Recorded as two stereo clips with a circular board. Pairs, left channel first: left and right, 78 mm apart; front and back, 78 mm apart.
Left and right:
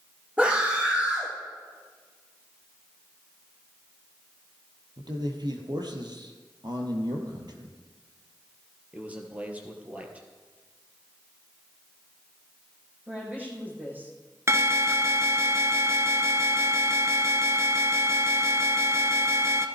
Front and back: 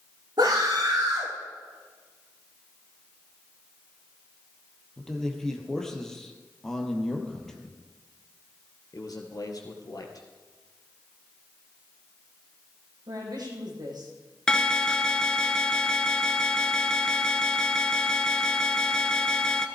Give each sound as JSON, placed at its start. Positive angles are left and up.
{"t": 0.4, "sound": "a scream", "azimuth_deg": -160, "distance_m": 9.0}
{"t": 5.0, "sound": "a man speaking", "azimuth_deg": -85, "distance_m": 3.0}
{"t": 8.9, "sound": "a man speaking", "azimuth_deg": -20, "distance_m": 2.5}
{"t": 13.1, "sound": "a woman speaking", "azimuth_deg": -155, "distance_m": 5.5}
{"t": 14.5, "sound": "an alarm", "azimuth_deg": -75, "distance_m": 1.0}